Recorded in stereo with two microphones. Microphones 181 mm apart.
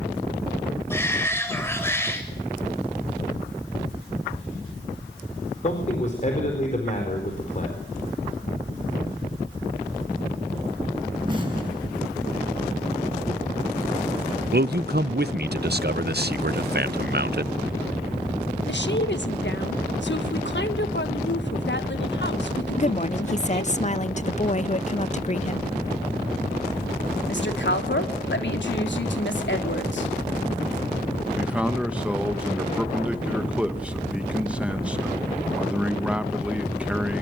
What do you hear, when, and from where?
0.9 s a shout: 15° left (ahead or behind), 6 m
5.6 s a man speaking: 45° left (ahead or behind), 4.5 m
11.2 s an explosion: 25° right (ahead or behind), 8 m
14.5 s a man speaking: 65° right (ahead or behind), 0.5 m
18.7 s a woman speaking: 80° left, 1.5 m
22.8 s a woman speaking: 40° left (ahead or behind), 0.5 m
27.3 s a woman speaking: 85° left, 3 m
31.4 s a man speaking: 5° right (ahead or behind), 1.7 m